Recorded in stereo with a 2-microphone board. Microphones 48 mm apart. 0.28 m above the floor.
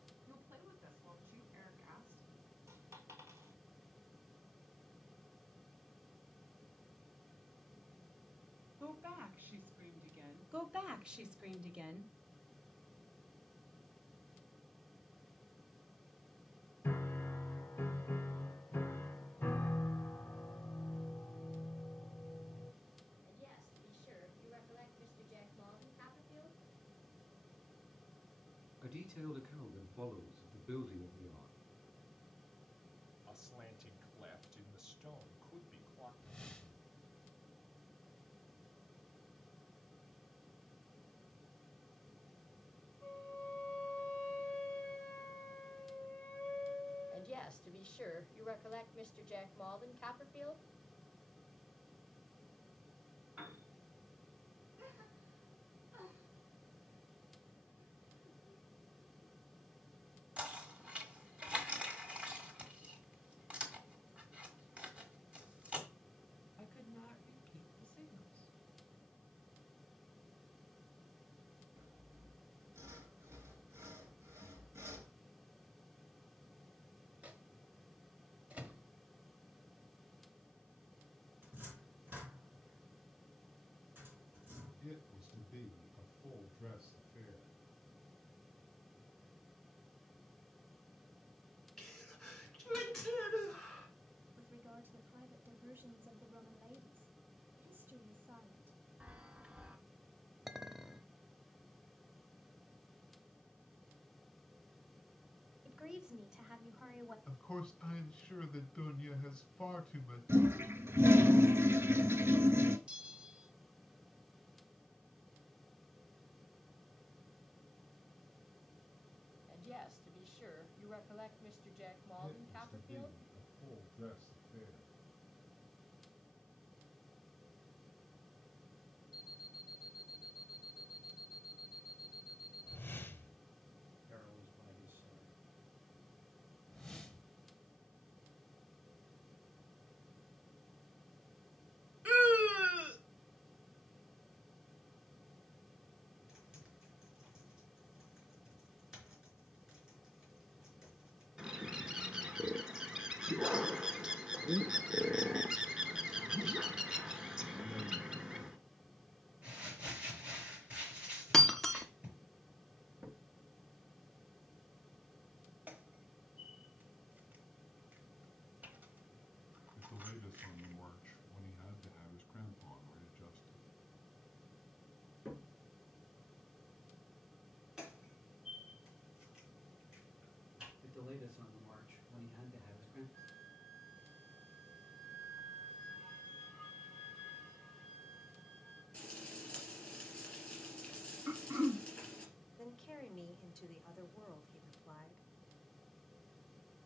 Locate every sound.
0.3 s a woman speaking: 50° right (ahead or behind), 2.5 m
2.7 s a dropped coin: 80° right, 1.6 m
8.8 s a woman speaking: 45° right (ahead or behind), 1.7 m
10.5 s a woman speaking: 20° right (ahead or behind), 0.9 m
16.8 s a piano: 40° left (ahead or behind), 0.7 m
23.2 s a woman speaking: centre (ahead or behind), 4 m
28.8 s a man speaking: 15° right (ahead or behind), 2.5 m
33.3 s a man speaking: 10° right (ahead or behind), 1.4 m
36.2 s a whoosh: 15° left (ahead or behind), 0.9 m
43.0 s a flute: 20° left (ahead or behind), 1.4 m
47.1 s a woman speaking: 15° left (ahead or behind), 0.9 m
53.4 s a piano: 20° right (ahead or behind), 3 m
54.8 s a gasp: 45° right (ahead or behind), 3 m
60.4 s knocking: 25° right (ahead or behind), 1.6 m
66.6 s a woman speaking: 30° left (ahead or behind), 1.0 m
71.8 s sawing: 75° right (ahead or behind), 3 m
77.2 s a microwave: 30° right (ahead or behind), 1.0 m
81.4 s a cupboard door: 45° right (ahead or behind), 4 m
84.8 s a man speaking: 10° right (ahead or behind), 4.5 m
91.8 s a sneeze: 5° left (ahead or behind), 3 m
94.4 s a woman speaking: 45° right (ahead or behind), 1.2 m
99.0 s a chime: 25° right (ahead or behind), 0.6 m
100.5 s a clink: 10° right (ahead or behind), 0.6 m
105.7 s a woman speaking: 10° right (ahead or behind), 1.1 m
107.3 s a man speaking: 20° left (ahead or behind), 1.3 m
110.3 s a toilet flushing: 65° right (ahead or behind), 0.7 m
112.9 s a bell: 25° right (ahead or behind), 0.9 m
119.5 s a woman speaking: centre (ahead or behind), 1.3 m
122.2 s a man speaking: 20° left (ahead or behind), 4.5 m
129.1 s an alarm clock: 5° right (ahead or behind), 1.6 m
132.6 s a whoosh: 50° left (ahead or behind), 0.5 m
134.1 s a man speaking: 40° right (ahead or behind), 2 m
136.7 s a whoosh: 10° left (ahead or behind), 0.8 m
142.1 s a scream: 30° right (ahead or behind), 1.1 m
146.3 s typing on a keyboard: 15° right (ahead or behind), 4 m
151.4 s a bird: 15° right (ahead or behind), 0.8 m
159.4 s crumpling: 30° right (ahead or behind), 4.5 m
161.3 s breaking glass: 5° left (ahead or behind), 0.6 m
163.0 s a crack: 35° right (ahead or behind), 0.9 m
169.8 s a man speaking: 20° left (ahead or behind), 1.5 m
175.2 s a crack: 15° right (ahead or behind), 4 m
180.8 s a man speaking: 20° right (ahead or behind), 5 m
183.1 s a flute: 10° left (ahead or behind), 4 m
188.9 s frying: 20° left (ahead or behind), 3.5 m
191.3 s throat clearing: 60° right (ahead or behind), 1.2 m
192.6 s a woman speaking: 10° left (ahead or behind), 0.9 m